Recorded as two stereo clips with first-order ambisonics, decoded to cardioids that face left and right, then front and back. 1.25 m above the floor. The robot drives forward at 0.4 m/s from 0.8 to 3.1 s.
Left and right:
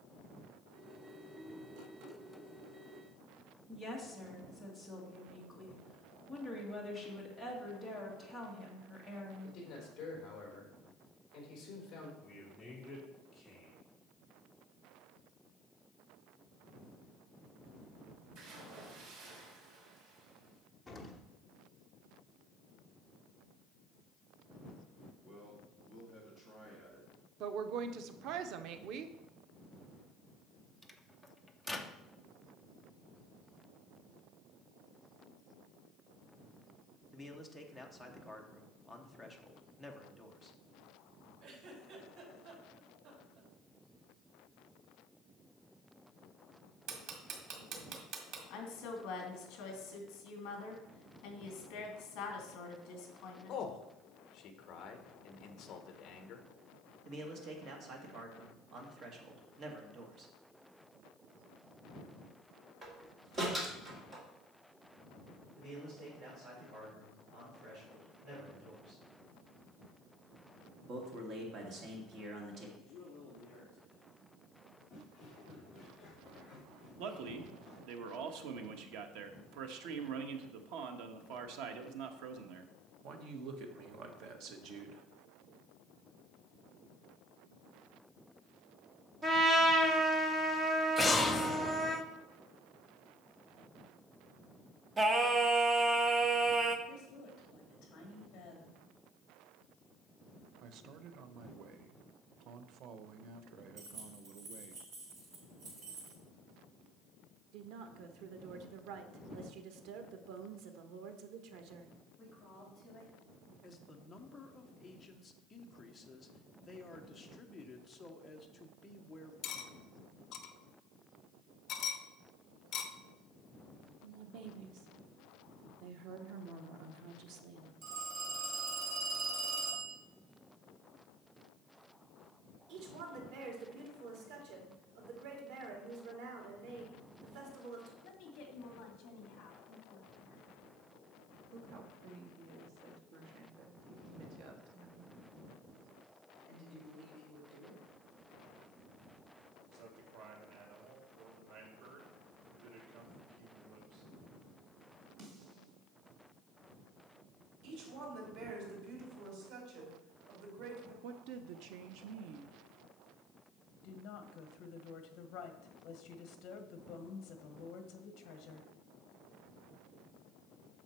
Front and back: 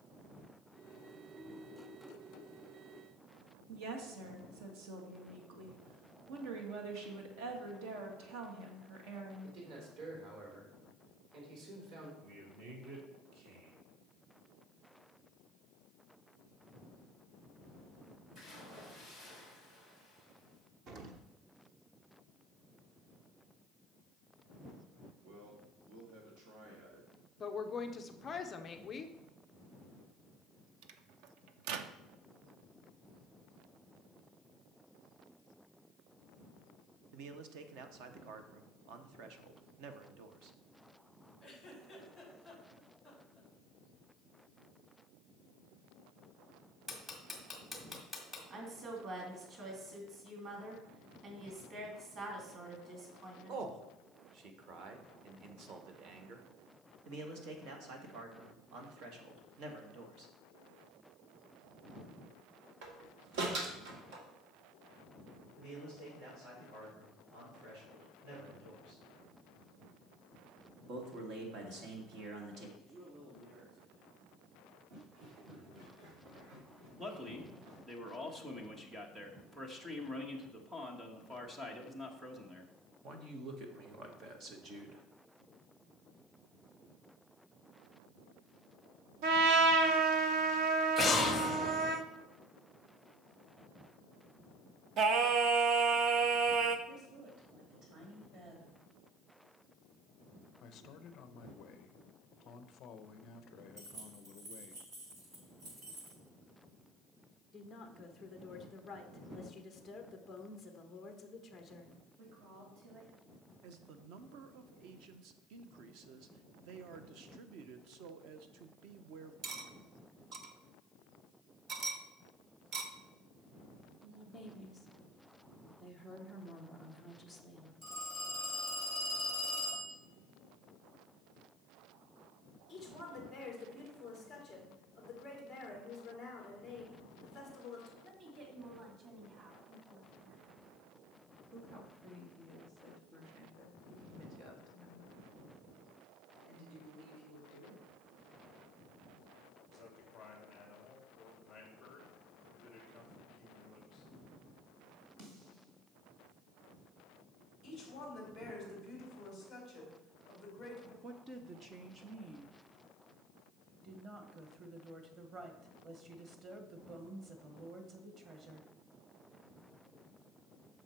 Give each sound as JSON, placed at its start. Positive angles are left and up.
{"t": 3.7, "sound": "a woman speaking", "azimuth_deg": -175, "distance_m": 1.8}
{"t": 9.4, "sound": "a man speaking", "azimuth_deg": 150, "distance_m": 4.0}
{"t": 12.2, "sound": "a man speaking", "azimuth_deg": 180, "distance_m": 4.0}
{"t": 18.4, "sound": "a splash", "azimuth_deg": -110, "distance_m": 4.0}
{"t": 20.9, "sound": "an explosion", "azimuth_deg": 170, "distance_m": 1.0}
{"t": 25.2, "sound": "a man speaking", "azimuth_deg": -165, "distance_m": 3.5}
{"t": 27.4, "sound": "a woman speaking", "azimuth_deg": -65, "distance_m": 0.6}
{"t": 30.8, "sound": "a microwave", "azimuth_deg": 180, "distance_m": 0.6}
{"t": 37.1, "sound": "a man speaking", "azimuth_deg": -175, "distance_m": 0.9}
{"t": 41.4, "sound": "a giggle", "azimuth_deg": -110, "distance_m": 4.5}
{"t": 46.9, "sound": "ticking", "azimuth_deg": -90, "distance_m": 1.8}
{"t": 48.5, "sound": "a woman speaking", "azimuth_deg": 125, "distance_m": 3.0}
{"t": 53.5, "sound": "a man speaking", "azimuth_deg": 140, "distance_m": 1.2}
{"t": 57.0, "sound": "a man speaking", "azimuth_deg": -145, "distance_m": 1.8}
{"t": 62.8, "sound": "a door slam", "azimuth_deg": -160, "distance_m": 2.0}
{"t": 65.6, "sound": "a man speaking", "azimuth_deg": -140, "distance_m": 4.0}
{"t": 70.9, "sound": "a man speaking", "azimuth_deg": -140, "distance_m": 2.0}
{"t": 72.8, "sound": "a man speaking", "azimuth_deg": 120, "distance_m": 3.5}
{"t": 74.9, "sound": "footsteps", "azimuth_deg": 170, "distance_m": 5.5}
{"t": 77.0, "sound": "a man speaking", "azimuth_deg": -100, "distance_m": 1.2}
{"t": 83.0, "sound": "a man speaking", "azimuth_deg": -125, "distance_m": 1.3}
{"t": 89.2, "sound": "a trumpet", "azimuth_deg": -165, "distance_m": 1.2}
{"t": 91.0, "sound": "an explosion", "azimuth_deg": 30, "distance_m": 0.7}
{"t": 95.0, "sound": "singing", "azimuth_deg": -155, "distance_m": 0.7}
{"t": 96.9, "sound": "a woman speaking", "azimuth_deg": 140, "distance_m": 3.0}
{"t": 100.6, "sound": "a man speaking", "azimuth_deg": -50, "distance_m": 0.8}
{"t": 103.8, "sound": "keys jangling", "azimuth_deg": -135, "distance_m": 5.5}
{"t": 107.5, "sound": "a woman speaking", "azimuth_deg": -75, "distance_m": 1.2}
{"t": 112.2, "sound": "a woman speaking", "azimuth_deg": 180, "distance_m": 5.5}
{"t": 113.6, "sound": "a man speaking", "azimuth_deg": 165, "distance_m": 0.9}
{"t": 119.4, "sound": "cutlery clinking", "azimuth_deg": 130, "distance_m": 0.8}
{"t": 124.0, "sound": "a woman speaking", "azimuth_deg": -95, "distance_m": 1.2}
{"t": 127.8, "sound": "a phone ringing", "azimuth_deg": -125, "distance_m": 4.0}
{"t": 132.7, "sound": "a woman speaking", "azimuth_deg": -85, "distance_m": 3.0}
{"t": 138.0, "sound": "a woman speaking", "azimuth_deg": 125, "distance_m": 2.5}
{"t": 141.5, "sound": "a woman speaking", "azimuth_deg": -125, "distance_m": 1.9}
{"t": 146.5, "sound": "a woman speaking", "azimuth_deg": -160, "distance_m": 4.0}
{"t": 149.7, "sound": "a man speaking", "azimuth_deg": -80, "distance_m": 2.5}
{"t": 155.2, "sound": "a snare drum", "azimuth_deg": -145, "distance_m": 2.0}
{"t": 157.6, "sound": "a woman speaking", "azimuth_deg": -85, "distance_m": 3.5}
{"t": 161.0, "sound": "a woman speaking", "azimuth_deg": -110, "distance_m": 0.6}
{"t": 163.8, "sound": "a woman speaking", "azimuth_deg": 120, "distance_m": 1.3}